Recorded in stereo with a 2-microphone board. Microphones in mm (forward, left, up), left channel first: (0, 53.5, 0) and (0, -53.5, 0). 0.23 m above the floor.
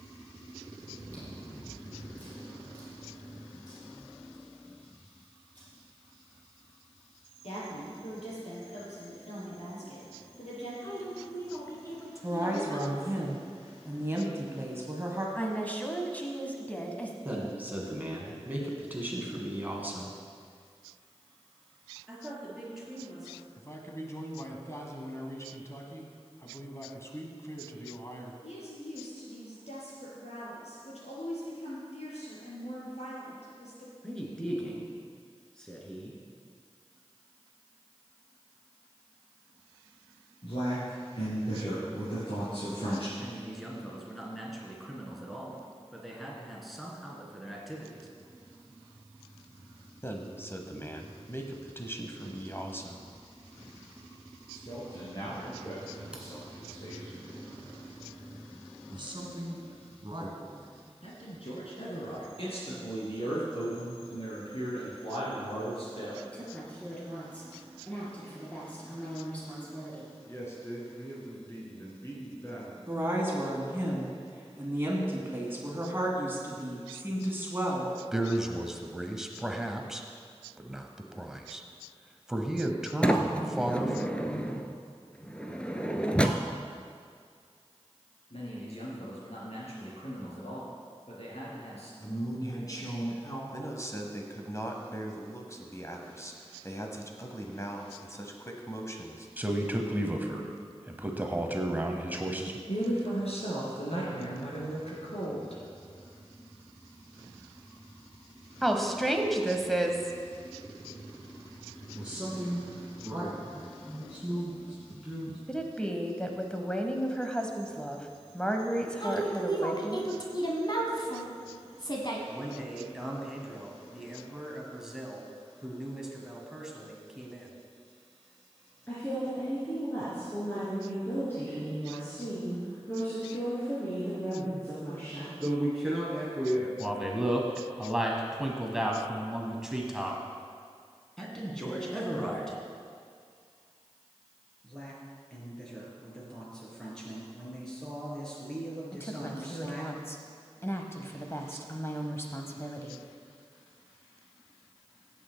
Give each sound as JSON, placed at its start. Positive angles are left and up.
{"t": 0.9, "sound": "chewing", "side_deg": 15, "distance_m": 5.0}
{"t": 7.4, "sound": "a woman speaking", "side_deg": 80, "distance_m": 5.5}
{"t": 10.8, "sound": "a woman speaking", "side_deg": 30, "distance_m": 2.5}
{"t": 12.2, "sound": "a woman speaking", "side_deg": -25, "distance_m": 1.5}
{"t": 15.3, "sound": "a woman speaking", "side_deg": 15, "distance_m": 1.4}
{"t": 17.2, "sound": "a man speaking", "side_deg": -15, "distance_m": 2.0}
{"t": 22.1, "sound": "a woman speaking", "side_deg": -5, "distance_m": 4.0}
{"t": 23.6, "sound": "a man speaking", "side_deg": 25, "distance_m": 1.5}
{"t": 28.4, "sound": "a woman speaking", "side_deg": 80, "distance_m": 4.5}
{"t": 34.0, "sound": "a man speaking", "side_deg": 5, "distance_m": 2.5}
{"t": 40.4, "sound": "a man speaking", "side_deg": 55, "distance_m": 4.0}
{"t": 43.1, "sound": "a man speaking", "side_deg": 0, "distance_m": 2.5}
{"t": 50.0, "sound": "a man speaking", "side_deg": 25, "distance_m": 1.0}
{"t": 54.5, "sound": "a man speaking", "side_deg": 40, "distance_m": 4.0}
{"t": 56.1, "sound": "a camera shutter", "side_deg": -5, "distance_m": 1.9}
{"t": 58.9, "sound": "a man speaking", "side_deg": -45, "distance_m": 2.5}
{"t": 61.0, "sound": "a man speaking", "side_deg": 65, "distance_m": 2.0}
{"t": 62.4, "sound": "a man speaking", "side_deg": 60, "distance_m": 4.5}
{"t": 66.2, "sound": "a woman speaking", "side_deg": 10, "distance_m": 4.5}
{"t": 70.3, "sound": "a man speaking", "side_deg": 25, "distance_m": 3.0}
{"t": 72.9, "sound": "a woman speaking", "side_deg": -20, "distance_m": 2.5}
{"t": 78.1, "sound": "a man speaking", "side_deg": -5, "distance_m": 0.9}
{"t": 83.0, "sound": "a sliding door", "side_deg": 10, "distance_m": 0.7}
{"t": 88.3, "sound": "a man speaking", "side_deg": 70, "distance_m": 4.5}
{"t": 92.0, "sound": "a man speaking", "side_deg": 35, "distance_m": 2.5}
{"t": 93.5, "sound": "a man speaking", "side_deg": 30, "distance_m": 1.2}
{"t": 99.4, "sound": "a man speaking", "side_deg": -15, "distance_m": 1.1}
{"t": 102.7, "sound": "a woman speaking", "side_deg": 70, "distance_m": 3.5}
{"t": 108.6, "sound": "a woman speaking", "side_deg": 0, "distance_m": 1.0}
{"t": 111.9, "sound": "a man speaking", "side_deg": -10, "distance_m": 3.0}
{"t": 115.5, "sound": "a woman speaking", "side_deg": 10, "distance_m": 0.9}
{"t": 119.0, "sound": "a woman speaking", "side_deg": 45, "distance_m": 1.4}
{"t": 122.3, "sound": "a man speaking", "side_deg": -5, "distance_m": 2.0}
{"t": 128.9, "sound": "a woman speaking", "side_deg": 20, "distance_m": 3.5}
{"t": 135.4, "sound": "a man speaking", "side_deg": -5, "distance_m": 2.5}
{"t": 136.8, "sound": "a man speaking", "side_deg": -5, "distance_m": 1.2}
{"t": 141.2, "sound": "a man speaking", "side_deg": 5, "distance_m": 2.5}
{"t": 144.6, "sound": "a man speaking", "side_deg": 5, "distance_m": 4.0}
{"t": 148.9, "sound": "a woman speaking", "side_deg": 25, "distance_m": 1.0}